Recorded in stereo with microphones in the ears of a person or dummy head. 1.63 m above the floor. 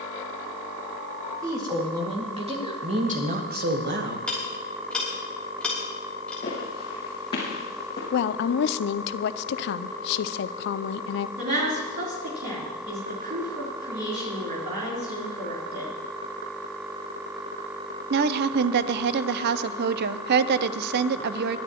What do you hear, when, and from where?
1.4 s a woman speaking: 20° right (ahead or behind), 2.5 m; by 4.2 s 60° right (ahead or behind), 1.2 m
4.3 s ticking: 5° left (ahead or behind), 3 m
6.4 s footsteps: 30° left (ahead or behind), 4 m; by 8.0 s 25° left (ahead or behind), 5 m
8.1 s a woman speaking: 65° left (ahead or behind), 0.6 m
11.4 s a woman speaking: 55° right (ahead or behind), 3.5 m
18.1 s a woman speaking: 55° right (ahead or behind), 0.6 m